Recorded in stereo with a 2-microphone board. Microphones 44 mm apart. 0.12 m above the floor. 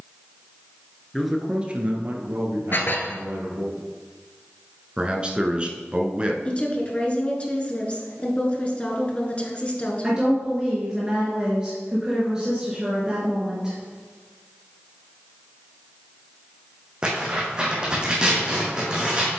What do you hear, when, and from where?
1.1 s a man speaking: 5° left (ahead or behind), 1.3 m; by 3.7 s 70° right (ahead or behind), 3.5 m
2.7 s dishes clattering: 55° left (ahead or behind), 1.4 m
5.0 s a man speaking: 25° right (ahead or behind), 1.1 m
6.5 s a woman speaking: 30° left (ahead or behind), 1.7 m
10.0 s a woman speaking: 20° right (ahead or behind), 2 m
17.0 s tearing paper: 20° right (ahead or behind), 3 m